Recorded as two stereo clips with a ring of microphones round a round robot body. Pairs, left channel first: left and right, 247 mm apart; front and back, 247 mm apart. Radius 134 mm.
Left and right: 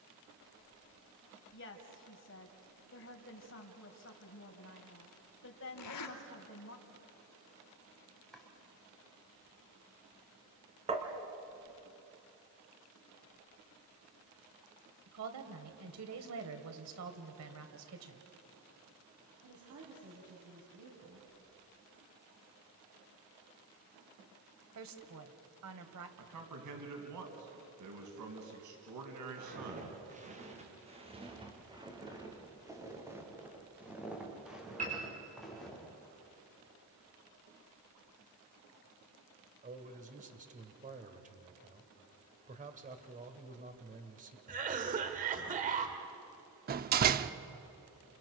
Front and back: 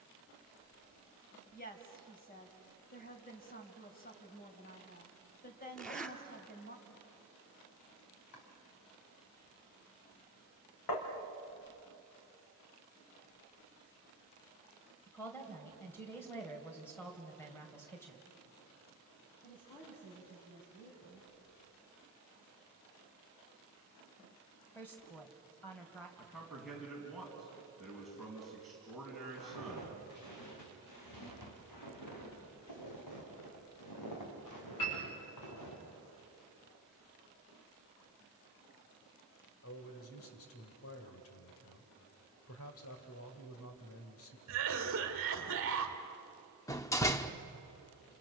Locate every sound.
1.5 s a woman speaking: 55° left, 3.5 m
5.8 s a zipper: 90° left, 2.5 m
8.3 s chopping: straight ahead, 3.5 m
10.9 s tapping: 25° right, 3 m
15.1 s a woman speaking: 80° right, 3 m
19.4 s a woman speaking: 70° right, 4 m
24.8 s a woman speaking: 85° right, 2.5 m
26.2 s a man speaking: 90° right, 3.5 m
29.4 s footsteps: 35° right, 5.5 m; by 35.8 s 5° left, 7.5 m
34.8 s a piano: 30° right, 8 m
39.6 s a man speaking: 35° right, 2 m
44.5 s a cough: 145° right, 1.8 m
46.7 s a door slam: 70° right, 0.8 m